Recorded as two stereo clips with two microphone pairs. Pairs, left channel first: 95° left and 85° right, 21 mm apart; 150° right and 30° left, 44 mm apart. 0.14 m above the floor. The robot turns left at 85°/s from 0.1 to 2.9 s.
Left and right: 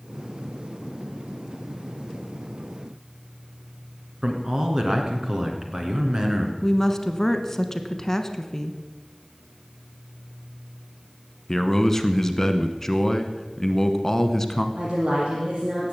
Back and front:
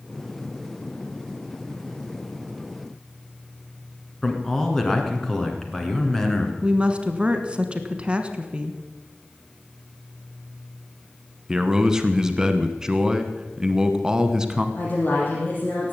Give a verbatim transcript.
From all that I can collect by your manner, we must avert such a catastrophe. He arose from his bed with joy and woke all his com- I delight in his not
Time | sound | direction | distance
4.2 | a man speaking | 70° right | 1.9 m
6.6 | a woman speaking | 55° left | 1.1 m
11.5 | a man speaking | 75° left | 1.0 m
14.8 | a woman speaking | 100° right | 3.5 m